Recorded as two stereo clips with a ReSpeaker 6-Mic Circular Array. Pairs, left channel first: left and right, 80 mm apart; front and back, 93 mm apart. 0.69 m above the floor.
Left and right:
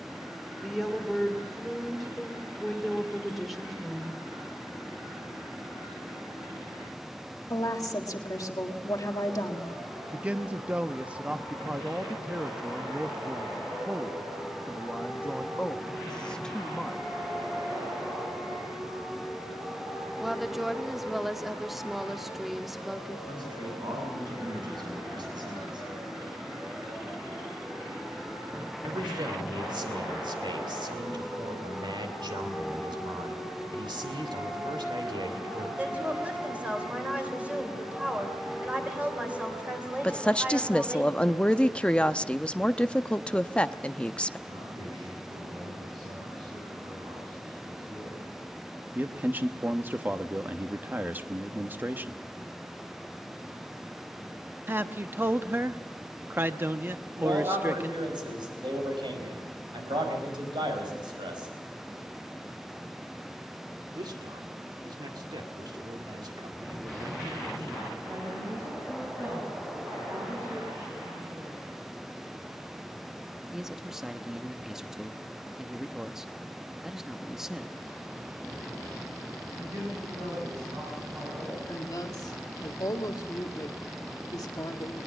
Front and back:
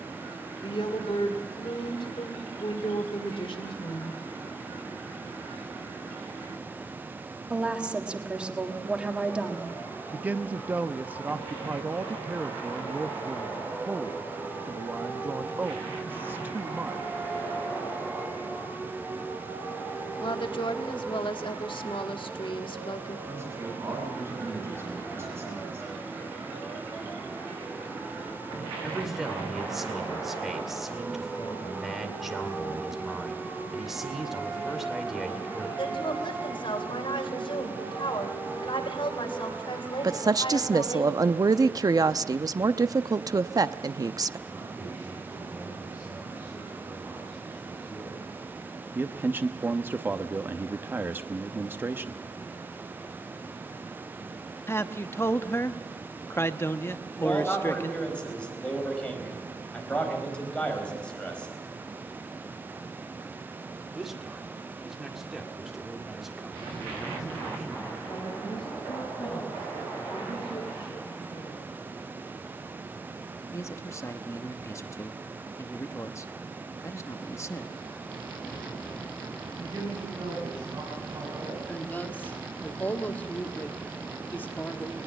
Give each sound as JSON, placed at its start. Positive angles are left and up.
{"t": 0.6, "sound": "a woman speaking", "azimuth_deg": 0, "distance_m": 2.0}
{"t": 7.5, "sound": "a woman speaking", "azimuth_deg": 105, "distance_m": 1.6}
{"t": 10.1, "sound": "a man speaking", "azimuth_deg": -140, "distance_m": 0.6}
{"t": 15.6, "sound": "a man speaking", "azimuth_deg": 150, "distance_m": 0.8}
{"t": 20.2, "sound": "a woman speaking", "azimuth_deg": -5, "distance_m": 1.2}
{"t": 23.3, "sound": "a man speaking", "azimuth_deg": -115, "distance_m": 8.0}
{"t": 28.8, "sound": "a man speaking", "azimuth_deg": -95, "distance_m": 2.5}
{"t": 35.8, "sound": "a woman speaking", "azimuth_deg": -20, "distance_m": 3.0}
{"t": 40.0, "sound": "a woman speaking", "azimuth_deg": 160, "distance_m": 0.6}
{"t": 44.5, "sound": "a man speaking", "azimuth_deg": -105, "distance_m": 6.0}
{"t": 49.0, "sound": "a man speaking", "azimuth_deg": -135, "distance_m": 0.9}
{"t": 54.7, "sound": "a man speaking", "azimuth_deg": -45, "distance_m": 0.7}
{"t": 57.2, "sound": "a man speaking", "azimuth_deg": -75, "distance_m": 4.5}
{"t": 63.9, "sound": "a man speaking", "azimuth_deg": -95, "distance_m": 2.0}
{"t": 68.1, "sound": "a woman speaking", "azimuth_deg": -40, "distance_m": 4.0}
{"t": 73.5, "sound": "a man speaking", "azimuth_deg": -10, "distance_m": 1.0}
{"t": 79.6, "sound": "a man speaking", "azimuth_deg": -140, "distance_m": 6.0}
{"t": 81.7, "sound": "a woman speaking", "azimuth_deg": 65, "distance_m": 1.6}